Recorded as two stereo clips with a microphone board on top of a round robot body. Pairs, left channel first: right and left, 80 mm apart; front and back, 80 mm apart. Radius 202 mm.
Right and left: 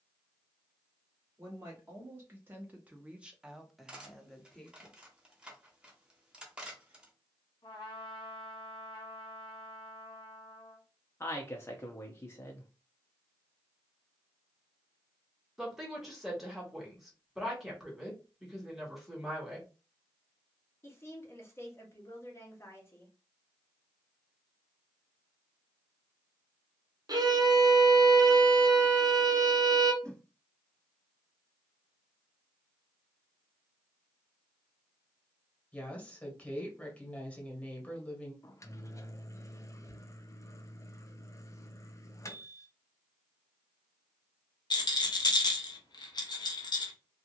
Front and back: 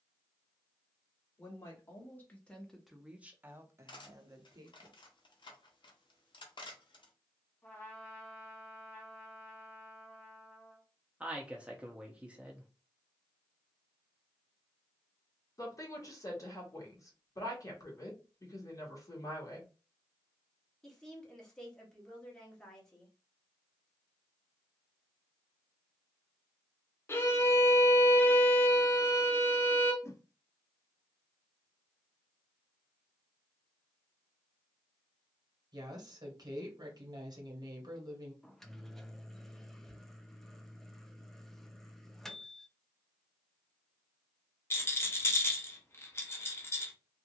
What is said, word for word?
One might almost be tempted to reach out a hand and take it. I guess I can wait, he said. Something which is said to have wings, but I can't prove it because they never flew my way. Yes, said Kate, recognizing a neighbor living.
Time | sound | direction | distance
1.4 | a woman speaking | 40° left | 1.3 m
3.9 | cutlery clinking | 15° left | 1.0 m
7.6 | a trumpet | 65° right | 0.7 m
11.2 | a woman speaking | 115° right | 0.9 m
15.6 | a woman speaking | 5° left | 1.8 m
20.8 | a woman speaking | 75° right | 1.4 m
27.1 | a violin | 60° left | 0.9 m
30.0 | a whoosh | 15° right | 1.0 m
35.7 | a woman speaking | 160° right | 1.6 m
38.4 | a microwave | 85° right | 0.7 m
44.7 | a rattle | 60° right | 0.7 m